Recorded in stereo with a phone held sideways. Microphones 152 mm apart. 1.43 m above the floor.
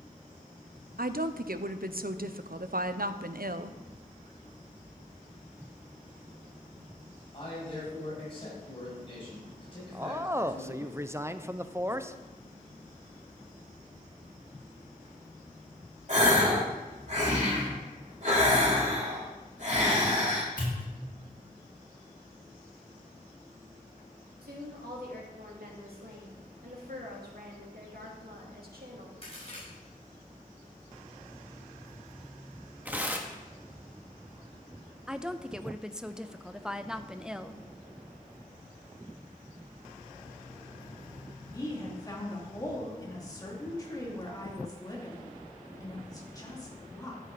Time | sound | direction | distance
1.0 | a woman speaking | 75° right (ahead or behind) | 0.6 m
7.3 | a man speaking | 35° left (ahead or behind) | 6.5 m
9.9 | a man speaking | 15° right (ahead or behind) | 0.6 m
16.1 | a gasp | 55° right (ahead or behind) | 3.5 m
20.6 | a pop | 75° left (ahead or behind) | 5 m
24.4 | a woman speaking | 90° right | 2.5 m
29.2 | a crack | 40° left (ahead or behind) | 6.5 m
32.9 | tearing paper | 10° right (ahead or behind) | 1.1 m
35.1 | a woman speaking | 5° right (ahead or behind) | 0.5 m
41.5 | a woman speaking | 25° left (ahead or behind) | 2.5 m